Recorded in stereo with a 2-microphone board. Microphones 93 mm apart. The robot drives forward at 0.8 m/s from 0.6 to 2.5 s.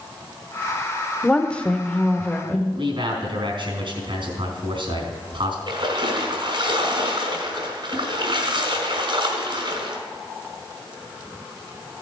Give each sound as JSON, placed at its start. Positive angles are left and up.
{"t": 1.2, "sound": "a woman speaking", "side_deg": 10, "distance_m": 0.8}
{"t": 2.7, "sound": "a man speaking", "side_deg": -60, "distance_m": 3.5}
{"t": 5.7, "sound": "a splash", "side_deg": -60, "distance_m": 1.8}